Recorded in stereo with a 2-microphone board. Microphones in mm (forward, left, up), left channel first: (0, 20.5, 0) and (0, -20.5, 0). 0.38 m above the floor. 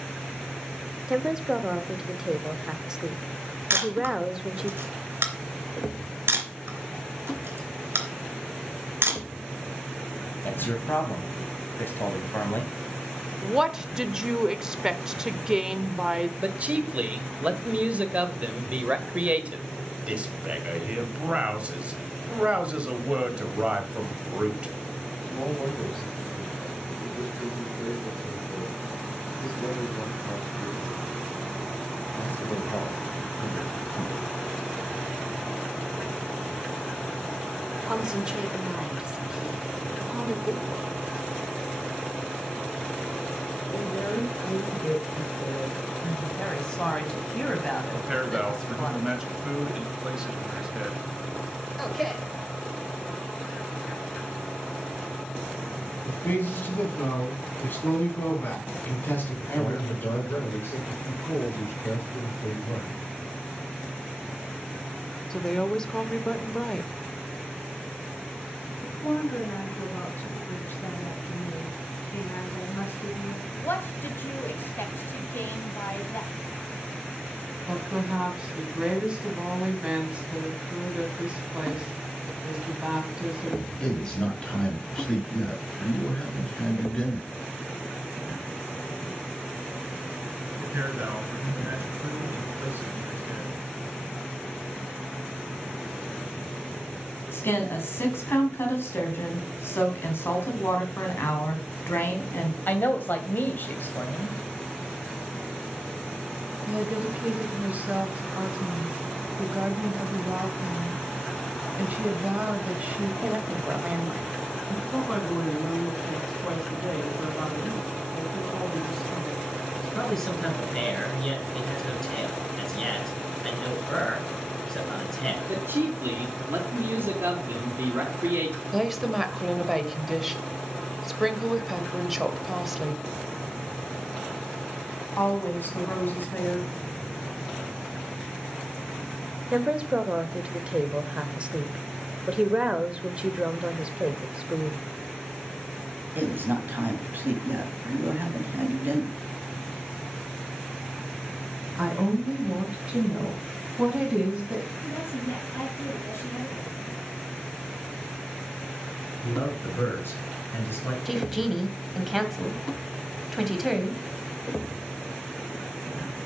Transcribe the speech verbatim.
Temperance brought Arthur to the table, half asleep, but he roused when she That's your problem, Fitz told him firmly. What did you expect to gain by... But chiefly, let the music of them be recreative. This beggar here browses. Browse is a word derived from brute. Small wonders. This people very much important. This letter is not past here. That's the way home. Concentrate the mind upon a good one. I'm very sorry to hear about it. Prepare valves for the magic food and place it over his head. Okay. It phases to the bow, and slowly grow back, contesting everything. The dark ground except if you cold is kept in the bright. So they always call me Button Bright. Wanda and I go out to the bridge that afternoon, and I must admit. What did you expect to gain by that? But perhaps the greatest of all events that occurred at this place was the baptism. It is not time for sleep yet, for you haven't had your dinner. Prepare thou for him the magic food and place it in his head. Skin a six-pound cut of sturgeon, soak in salted water for an hour, drain, and... I know it's like meat, she explained. She had dedicated herself to Artemis, the guardian of the wild things, and she had vowed that she... They left it for a landmark. I thought by going around the camps twice a day for about a week, they could all be discovered. It's probably some kind of a bear, yet it has no tail, as yet, and no fur, except on its head. But chiefly, let the music of them be recreative. Place the mackerel in a baking dish. Sprinkle with pepper and chopped parsley. Always the rose is there. Temperance brought Arthur to the table, half asleep, but he roused when she drummed on his plate with a spoon. It is not time for sleep yet, for you haven't had your dinner. I only want to know what it is that... He wasn't yet as dearly as she had imagined. He loved the birds, and despite Chief Genie in Council twenty-two.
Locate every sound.
1.1 s a woman speaking: 20° right (ahead or behind), 0.8 m
3.7 s a camera shutter: 75° right (ahead or behind), 3 m
10.4 s a man speaking: 60° left (ahead or behind), 2.5 m
13.4 s a woman speaking: 20° right (ahead or behind), 0.8 m
16.4 s a man speaking: 35° right (ahead or behind), 1.4 m
20.1 s a man speaking: 35° right (ahead or behind), 2 m
25.2 s a man speaking: 15° left (ahead or behind), 1.8 m
32.2 s a man speaking: 50° left (ahead or behind), 2 m
37.9 s a woman speaking: 25° right (ahead or behind), 1.1 m
43.7 s a woman speaking: 65° left (ahead or behind), 5 m
46.0 s a woman speaking: 20° left (ahead or behind), 3 m
47.9 s a man speaking: 15° right (ahead or behind), 2.5 m
51.8 s a man speaking: centre (ahead or behind), 2 m
56.0 s a man speaking: 55° left (ahead or behind), 4 m
59.4 s a man speaking: 70° left (ahead or behind), 5.5 m
65.3 s a woman speaking: 15° left (ahead or behind), 0.9 m
68.8 s a woman speaking: 60° left (ahead or behind), 3.5 m
73.5 s a woman speaking: 60° left (ahead or behind), 2 m
77.7 s a woman speaking: 25° right (ahead or behind), 3 m
83.8 s a man speaking: 25° left (ahead or behind), 6 m
90.6 s a man speaking: 60° right (ahead or behind), 3.5 m
97.3 s a woman speaking: 70° left (ahead or behind), 3.5 m
102.7 s a man speaking: 55° left (ahead or behind), 2 m
106.7 s a woman speaking: 45° right (ahead or behind), 2.5 m
113.2 s a woman speaking: 35° right (ahead or behind), 2.5 m
114.8 s a woman speaking: 5° left (ahead or behind), 4 m
119.8 s a man speaking: 15° left (ahead or behind), 5.5 m
125.5 s a man speaking: 65° right (ahead or behind), 4 m
128.7 s a woman speaking: 5° right (ahead or behind), 1.5 m
135.2 s a woman speaking: 55° left (ahead or behind), 2.5 m
139.5 s a woman speaking: 30° right (ahead or behind), 1.2 m
146.2 s a man speaking: 60° right (ahead or behind), 2.5 m
151.8 s a woman speaking: 25° right (ahead or behind), 3 m
154.8 s a woman speaking: 75° left (ahead or behind), 5.5 m
159.2 s a man speaking: 70° left (ahead or behind), 5.5 m
161.1 s a woman speaking: 5° right (ahead or behind), 2.0 m